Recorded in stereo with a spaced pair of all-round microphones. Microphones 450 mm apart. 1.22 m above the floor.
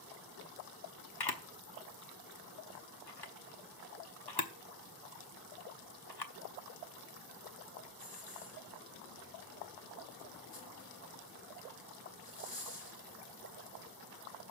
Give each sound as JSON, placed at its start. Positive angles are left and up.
{"t": 1.2, "sound": "a camera shutter", "side_deg": 55, "distance_m": 1.2}
{"t": 8.0, "sound": "a hiss", "side_deg": 70, "distance_m": 3.0}